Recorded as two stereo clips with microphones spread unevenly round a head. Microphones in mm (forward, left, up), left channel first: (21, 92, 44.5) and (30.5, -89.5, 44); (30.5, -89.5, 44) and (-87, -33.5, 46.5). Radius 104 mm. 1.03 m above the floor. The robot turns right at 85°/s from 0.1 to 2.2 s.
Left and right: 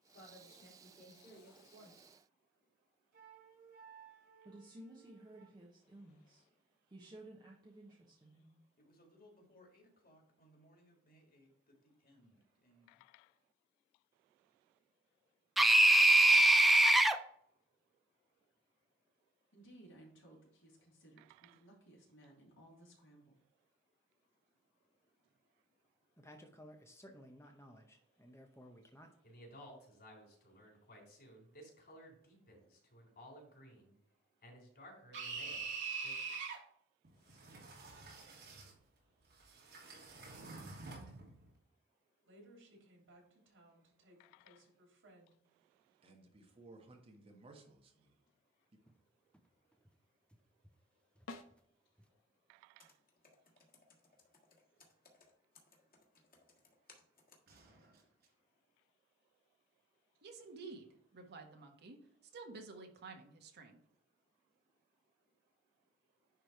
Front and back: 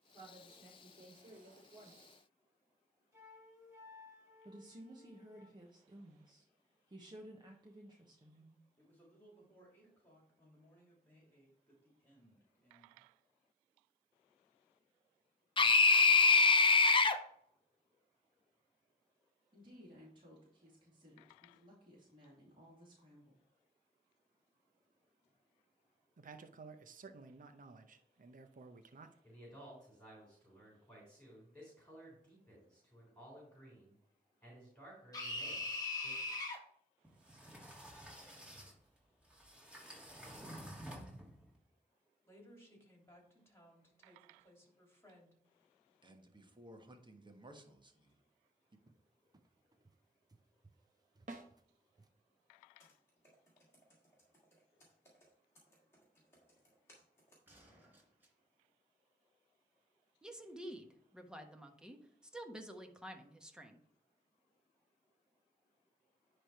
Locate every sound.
0.1 s a woman speaking: 75° left, 4 m; by 2.1 s 120° right, 4 m
3.1 s a flute: 135° right, 4 m
4.5 s a woman speaking: 155° right, 1.2 m
8.8 s a man speaking: 55° left, 2 m
15.6 s a scream: straight ahead, 0.8 m
19.5 s a woman speaking: 95° left, 2.5 m
26.2 s a man speaking: 170° left, 0.7 m
29.2 s a man speaking: 60° left, 3.5 m
35.1 s a scream: 85° right, 1.0 m
37.0 s a sliding door: 125° right, 3 m
42.3 s a woman speaking: 95° right, 3 m
46.0 s a man speaking: 150° right, 1.4 m
48.9 s a cupboard door: 170° left, 0.7 m
51.3 s a snare drum: 110° left, 0.7 m
52.8 s typing on a keyboard: 50° left, 1.5 m
57.5 s a gunshot: 130° right, 2.5 m
60.2 s a woman speaking: 120° right, 1.4 m